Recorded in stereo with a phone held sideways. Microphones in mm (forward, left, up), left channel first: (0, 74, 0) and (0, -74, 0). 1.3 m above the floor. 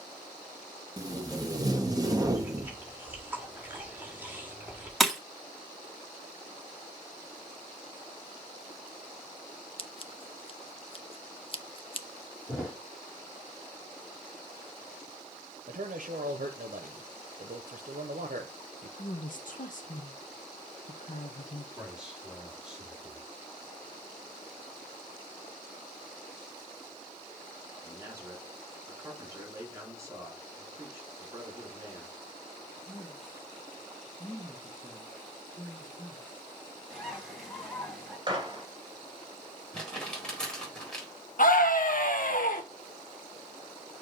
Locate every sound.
1.0 s tape being pulled: 25° right (ahead or behind), 0.8 m
2.4 s chewing: 15° right (ahead or behind), 1.9 m
5.0 s breaking glass: centre (ahead or behind), 1.1 m
9.8 s scissors: 40° left (ahead or behind), 0.6 m
12.5 s a thud: 5° right (ahead or behind), 4.5 m
15.7 s a man speaking: 65° right (ahead or behind), 0.8 m
19.0 s a woman speaking: 60° left (ahead or behind), 0.9 m
21.8 s a man speaking: 5° right (ahead or behind), 3 m
27.8 s a man speaking: 20° right (ahead or behind), 4 m
32.9 s a man speaking: 15° left (ahead or behind), 1.0 m
36.9 s a bird: centre (ahead or behind), 3.5 m
38.3 s a gunshot: 30° right (ahead or behind), 2 m
39.7 s crumpling: 5° left (ahead or behind), 4 m
41.4 s a scream: 65° left (ahead or behind), 1.2 m